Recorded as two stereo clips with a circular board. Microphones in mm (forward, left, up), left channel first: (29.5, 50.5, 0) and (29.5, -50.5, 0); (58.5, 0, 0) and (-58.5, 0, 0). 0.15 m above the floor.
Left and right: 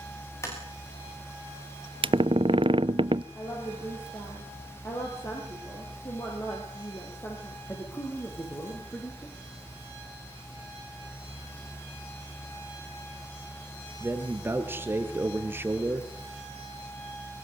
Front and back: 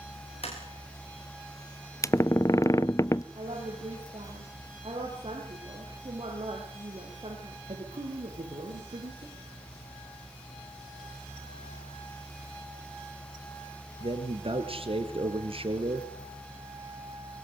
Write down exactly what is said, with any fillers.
I love the blue sky. I love some people whom one loves, you know, sometimes. And the cooling of the world produces. Then he vouchsafed over his shoulder,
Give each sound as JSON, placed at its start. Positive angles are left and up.
{"t": 0.4, "sound": "tapping", "azimuth_deg": 30, "distance_m": 9.0}
{"t": 2.0, "sound": "a squeak", "azimuth_deg": -60, "distance_m": 0.5}
{"t": 3.4, "sound": "a woman speaking", "azimuth_deg": 140, "distance_m": 7.0}
{"t": 7.7, "sound": "a man speaking", "azimuth_deg": 155, "distance_m": 7.5}
{"t": 14.0, "sound": "a man speaking", "azimuth_deg": -155, "distance_m": 3.5}